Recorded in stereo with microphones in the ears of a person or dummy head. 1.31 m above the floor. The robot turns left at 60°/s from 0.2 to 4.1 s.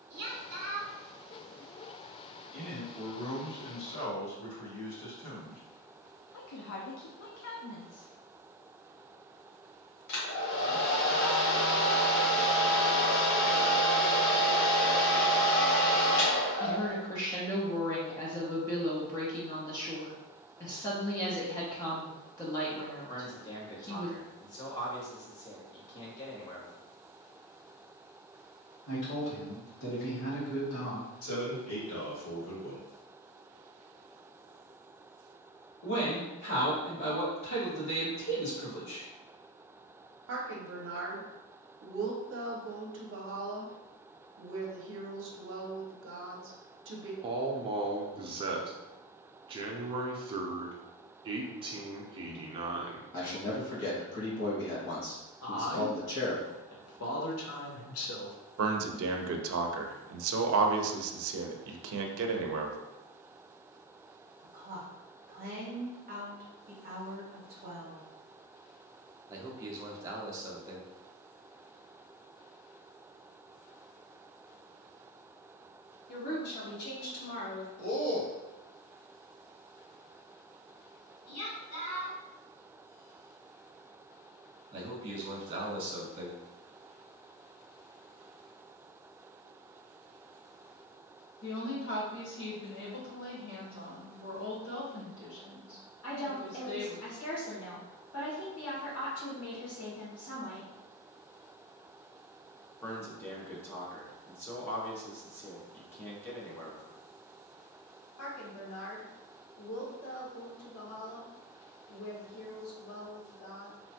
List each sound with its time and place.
0.1 s a woman speaking: 50° right, 1.7 m; by 0.9 s 95° right, 1.7 m
2.5 s a man speaking: straight behind, 1.2 m; by 5.6 s 90° left, 1.2 m
6.3 s a woman speaking: 60° left (ahead or behind), 0.5 m
10.1 s a hair dryer: 65° left (ahead or behind), 1.2 m
16.6 s a woman speaking: 15° left (ahead or behind), 0.6 m
23.1 s a man speaking: 55° left (ahead or behind), 1.6 m
28.9 s a man speaking: 70° left (ahead or behind), 1.7 m
31.2 s a man speaking: 85° left, 1.9 m
35.8 s a man speaking: 85° left, 1.4 m
40.3 s a woman speaking: 60° right (ahead or behind), 0.7 m
47.2 s a man speaking: 20° right (ahead or behind), 0.5 m
53.1 s a man speaking: 65° left (ahead or behind), 1.4 m
55.4 s a man speaking: 75° left (ahead or behind), 0.9 m
58.6 s a man speaking: 75° right (ahead or behind), 0.5 m
64.4 s a woman speaking: 40° right (ahead or behind), 0.8 m
69.3 s a man speaking: 15° right (ahead or behind), 0.6 m
76.1 s a woman speaking: 60° left (ahead or behind), 1.2 m
77.8 s a man speaking: 75° left (ahead or behind), 1.6 m
81.3 s a woman speaking: 85° left, 2.0 m
84.7 s a man speaking: 30° right (ahead or behind), 1.2 m
91.4 s a woman speaking: 65° left (ahead or behind), 1.1 m
96.0 s a woman speaking: 80° left, 1.4 m
102.8 s a man speaking: 5° left (ahead or behind), 0.5 m
108.2 s a woman speaking: 85° left, 1.3 m